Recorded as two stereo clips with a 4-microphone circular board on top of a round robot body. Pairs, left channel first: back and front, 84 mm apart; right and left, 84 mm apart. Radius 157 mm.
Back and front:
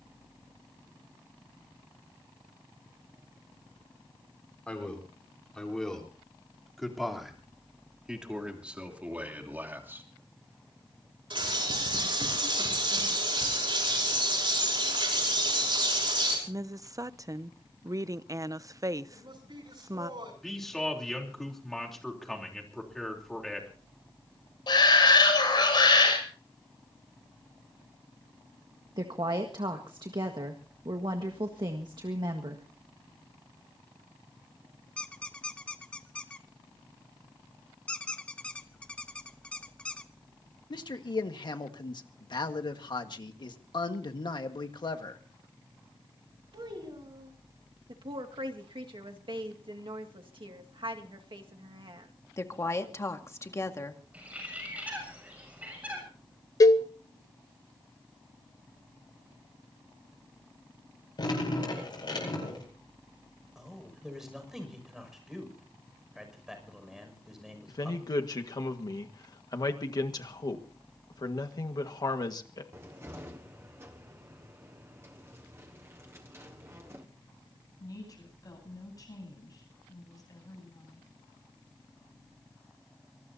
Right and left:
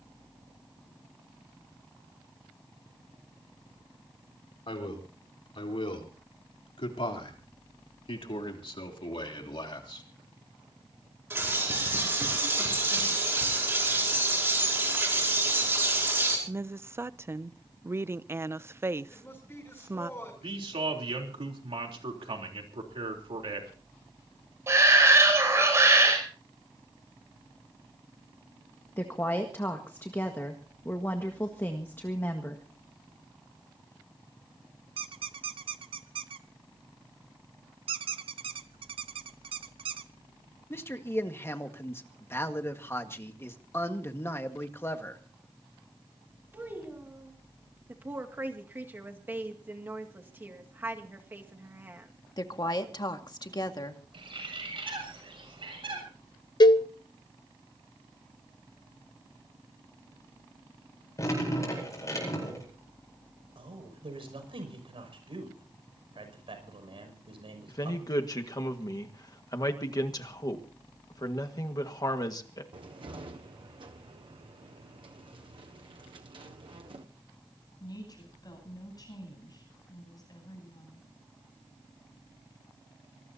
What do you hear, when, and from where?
4.7 s a man speaking: 100° right, 4 m; by 10.1 s 60° right, 3 m
11.3 s a bird: 25° left, 6 m
16.5 s a woman speaking: 35° left, 0.7 m
19.1 s a man speaking: 25° right, 6.5 m
20.4 s a man speaking: 95° left, 3.5 m
24.7 s a shout: 150° left, 8 m
29.0 s a woman speaking: 25° right, 1.7 m
35.0 s a squeak: 105° left, 0.5 m
40.7 s a man speaking: 150° right, 1.7 m
46.5 s a child speaking: 25° left, 4 m
47.9 s a woman speaking: 25° left, 2 m
52.4 s a woman speaking: 125° right, 2 m
54.1 s a bird: 75° left, 7 m
56.6 s a cowbell: 130° right, 0.7 m
61.2 s dripping: 145° right, 10 m
63.5 s a man speaking: 85° left, 6 m
67.7 s a man speaking: 135° right, 1.7 m
72.7 s a cupboard door: 65° left, 1.5 m
77.8 s a woman speaking: 135° right, 9.5 m